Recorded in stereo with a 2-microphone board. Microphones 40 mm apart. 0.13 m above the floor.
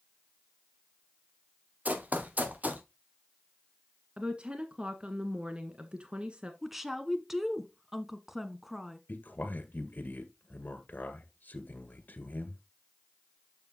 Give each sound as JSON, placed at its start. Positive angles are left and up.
{"t": 1.9, "sound": "running footsteps", "side_deg": -40, "distance_m": 3.0}
{"t": 4.2, "sound": "a woman speaking", "side_deg": -25, "distance_m": 1.4}
{"t": 6.6, "sound": "a woman speaking", "side_deg": -5, "distance_m": 1.0}
{"t": 9.1, "sound": "a man speaking", "side_deg": 40, "distance_m": 1.9}